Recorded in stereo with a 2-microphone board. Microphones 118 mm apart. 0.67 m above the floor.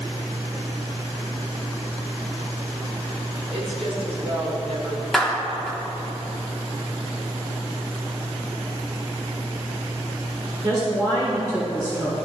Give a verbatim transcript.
It's just as well never. Just why you took the scope.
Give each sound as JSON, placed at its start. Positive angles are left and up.
{"t": 3.5, "sound": "a woman speaking", "side_deg": -55, "distance_m": 2.0}
{"t": 5.1, "sound": "a clap", "side_deg": 5, "distance_m": 1.0}
{"t": 10.6, "sound": "a woman speaking", "side_deg": -35, "distance_m": 1.9}